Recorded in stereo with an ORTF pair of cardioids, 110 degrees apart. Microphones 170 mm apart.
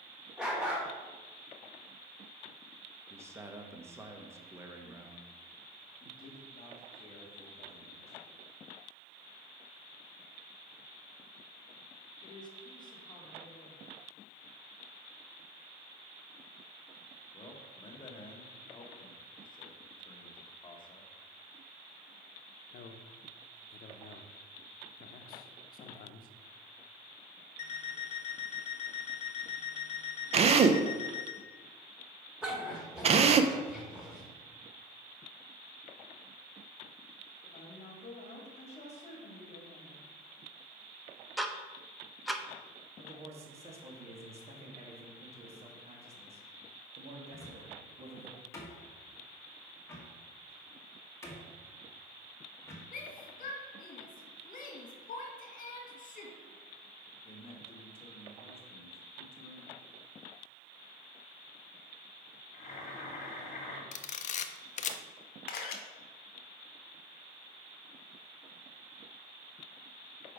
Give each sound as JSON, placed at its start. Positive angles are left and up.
{"t": 0.4, "sound": "a dog barking", "azimuth_deg": -5, "distance_m": 1.7}
{"t": 3.1, "sound": "a man speaking", "azimuth_deg": -15, "distance_m": 1.0}
{"t": 6.0, "sound": "a man speaking", "azimuth_deg": 45, "distance_m": 1.7}
{"t": 12.2, "sound": "a woman speaking", "azimuth_deg": 25, "distance_m": 1.6}
{"t": 17.3, "sound": "a man speaking", "azimuth_deg": 30, "distance_m": 1.2}
{"t": 22.7, "sound": "a man speaking", "azimuth_deg": 60, "distance_m": 0.8}
{"t": 27.6, "sound": "an alarm clock", "azimuth_deg": 40, "distance_m": 1.5}
{"t": 30.3, "sound": "a drill", "azimuth_deg": -40, "distance_m": 0.5}
{"t": 32.4, "sound": "a dog barking", "azimuth_deg": -5, "distance_m": 1.9}
{"t": 37.5, "sound": "a woman speaking", "azimuth_deg": 40, "distance_m": 1.8}
{"t": 41.4, "sound": "ticking", "azimuth_deg": 0, "distance_m": 0.6}
{"t": 43.0, "sound": "a man speaking", "azimuth_deg": -35, "distance_m": 1.7}
{"t": 47.3, "sound": "a cupboard door", "azimuth_deg": 15, "distance_m": 1.5}
{"t": 52.9, "sound": "a shout", "azimuth_deg": 55, "distance_m": 1.7}
{"t": 57.2, "sound": "a man speaking", "azimuth_deg": 35, "distance_m": 1.3}
{"t": 62.5, "sound": "boiling", "azimuth_deg": 45, "distance_m": 1.8}
{"t": 63.9, "sound": "a camera shutter", "azimuth_deg": 45, "distance_m": 0.5}
{"t": 65.5, "sound": "a camera shutter", "azimuth_deg": 65, "distance_m": 0.9}